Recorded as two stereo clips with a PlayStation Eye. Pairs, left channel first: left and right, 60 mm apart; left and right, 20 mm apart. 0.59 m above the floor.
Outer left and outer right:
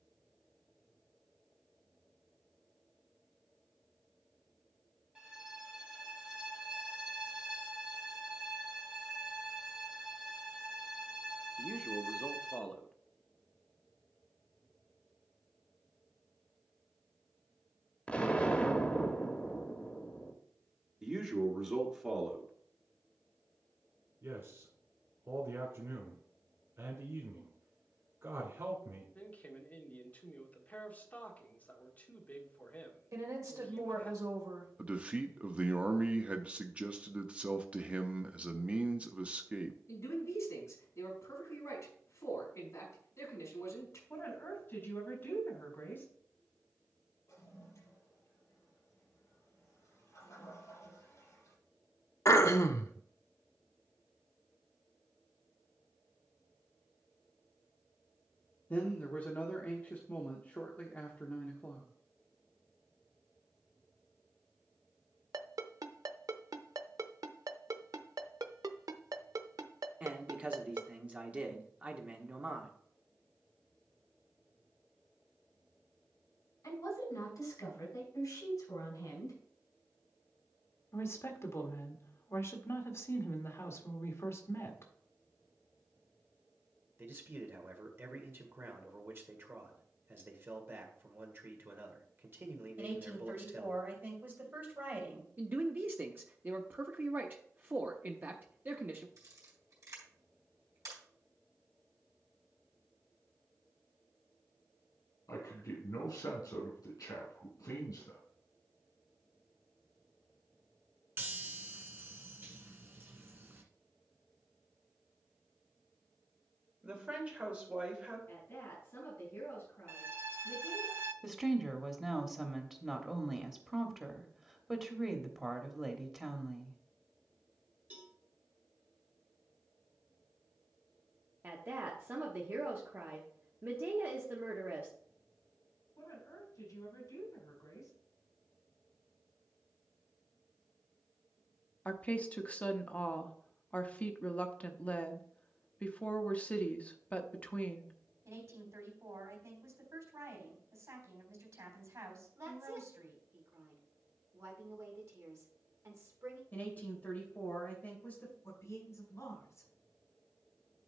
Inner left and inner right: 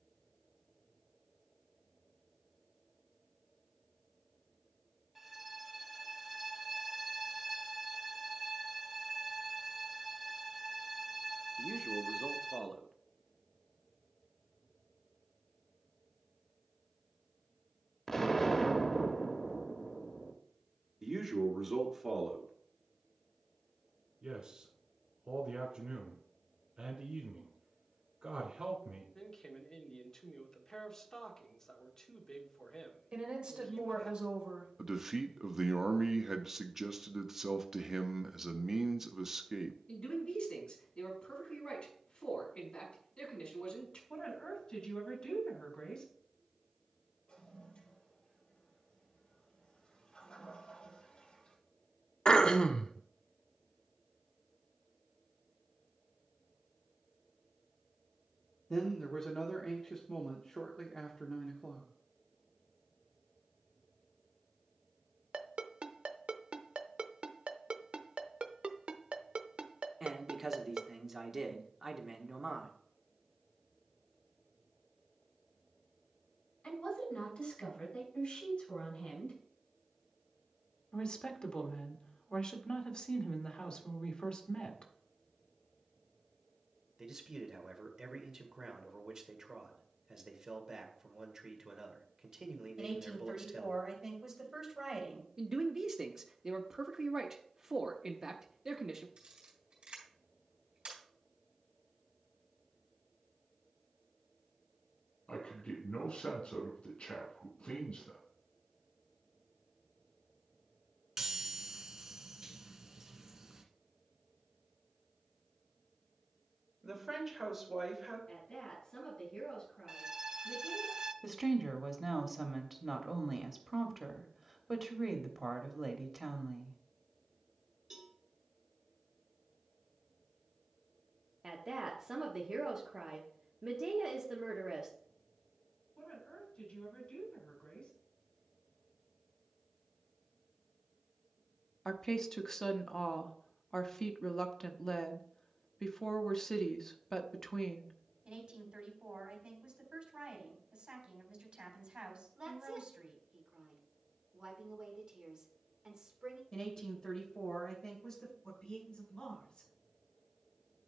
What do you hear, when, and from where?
5.2 s a violin: 15° right (ahead or behind), 2.5 m
11.6 s a man speaking: 20° left (ahead or behind), 0.8 m
18.1 s an explosion: 20° left (ahead or behind), 1.0 m
21.0 s a man speaking: 15° right (ahead or behind), 1.1 m
24.2 s a man speaking: 45° right (ahead or behind), 2 m
29.1 s a man speaking: 30° left (ahead or behind), 1.6 m
33.1 s a woman speaking: 70° right (ahead or behind), 2 m
34.8 s a man speaking: 20° right (ahead or behind), 0.6 m
39.9 s a man speaking: 55° left (ahead or behind), 5 m
44.1 s a woman speaking: 35° left (ahead or behind), 4.5 m
47.3 s a toilet flushing: 55° left (ahead or behind), 4.5 m
52.2 s throat clearing: 60° left (ahead or behind), 0.8 m
58.7 s a man speaking: 30° left (ahead or behind), 0.9 m
65.3 s a ringtone: 80° right, 0.6 m
70.0 s a man speaking: 20° right (ahead or behind), 1.3 m
76.6 s a woman speaking: 70° left (ahead or behind), 5 m
80.9 s a woman speaking: 50° left (ahead or behind), 1.6 m
87.0 s a man speaking: 40° right (ahead or behind), 1.8 m
92.8 s a woman speaking: 30° right (ahead or behind), 3 m
95.4 s a man speaking: 30° right (ahead or behind), 0.7 m
99.2 s a camera shutter: 75° right (ahead or behind), 3.5 m
105.3 s a man speaking: 85° left, 5.5 m
111.2 s a chime: 35° right (ahead or behind), 1.5 m
116.8 s a woman speaking: 20° right (ahead or behind), 2.5 m
118.3 s a woman speaking: 50° left (ahead or behind), 4.5 m
119.9 s a violin: 40° right (ahead or behind), 0.5 m
121.2 s a woman speaking: 5° right (ahead or behind), 1.1 m
127.9 s a cowbell: 25° right (ahead or behind), 2.5 m
131.4 s a woman speaking: 35° right (ahead or behind), 1.1 m
136.0 s a woman speaking: 75° left (ahead or behind), 4.5 m
141.8 s a woman speaking: 25° left (ahead or behind), 0.8 m
148.2 s a woman speaking: 65° right (ahead or behind), 3 m
152.4 s a woman speaking: 50° right (ahead or behind), 2.5 m
156.5 s a woman speaking: 30° left (ahead or behind), 3 m
158.4 s a man speaking: 50° left (ahead or behind), 4 m